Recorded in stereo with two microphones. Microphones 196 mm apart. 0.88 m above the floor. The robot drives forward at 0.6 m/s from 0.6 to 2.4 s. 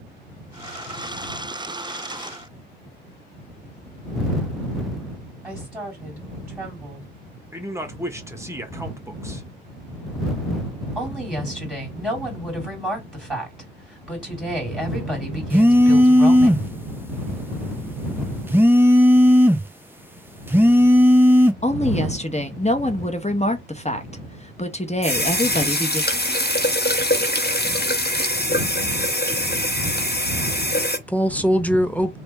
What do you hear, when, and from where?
5.4 s a woman speaking: 5° right (ahead or behind), 2.5 m
7.5 s a man speaking: 15° right (ahead or behind), 1.1 m
10.9 s a woman speaking: 5° right (ahead or behind), 2.5 m
15.5 s a phone buzzing: 10° right (ahead or behind), 0.6 m
21.6 s a woman speaking: 35° left (ahead or behind), 0.9 m
25.0 s a running tap: 55° left (ahead or behind), 0.9 m
31.1 s a man speaking: 5° left (ahead or behind), 0.5 m